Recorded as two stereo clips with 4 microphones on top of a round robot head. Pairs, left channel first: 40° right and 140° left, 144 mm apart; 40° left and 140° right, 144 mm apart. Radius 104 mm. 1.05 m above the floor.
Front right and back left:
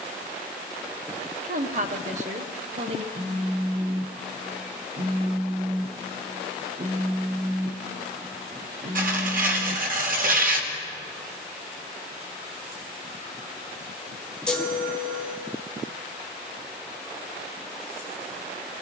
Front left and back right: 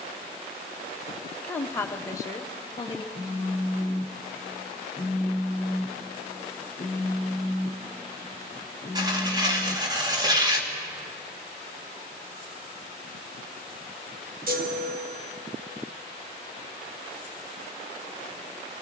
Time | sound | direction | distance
1.4 | a woman speaking | 120° left | 1.3 m
3.1 | a phone buzzing | 105° left | 1.3 m
8.9 | tearing paper | 160° left | 2.5 m
14.5 | a chime | 125° right | 2 m